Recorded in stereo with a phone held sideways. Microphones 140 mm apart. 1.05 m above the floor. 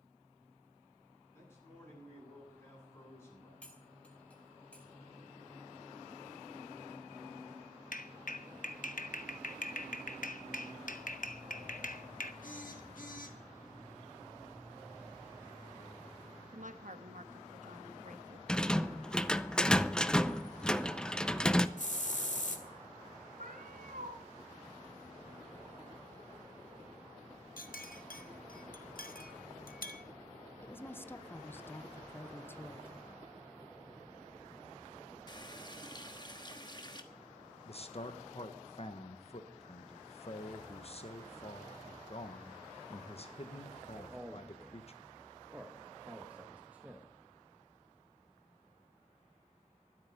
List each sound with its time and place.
1.3 s a man speaking: 20° left (ahead or behind), 10 m
3.6 s cutlery clinking: 10° left (ahead or behind), 3 m
7.9 s a clap: 70° left (ahead or behind), 1.0 m
12.4 s a phone buzzing: 75° left (ahead or behind), 1.9 m
16.5 s a woman speaking: 65° right (ahead or behind), 1.3 m
18.5 s a rattle: 5° left (ahead or behind), 0.5 m
21.8 s a hiss: 60° left (ahead or behind), 1.5 m
23.4 s a cat meowing: 75° right (ahead or behind), 3 m
27.6 s a clink: 85° left, 1.0 m
30.6 s a woman speaking: 15° left (ahead or behind), 0.7 m
35.3 s a running tap: 30° left (ahead or behind), 1.1 m
37.6 s a man speaking: 45° left (ahead or behind), 1.2 m
44.0 s a man speaking: 10° right (ahead or behind), 1.1 m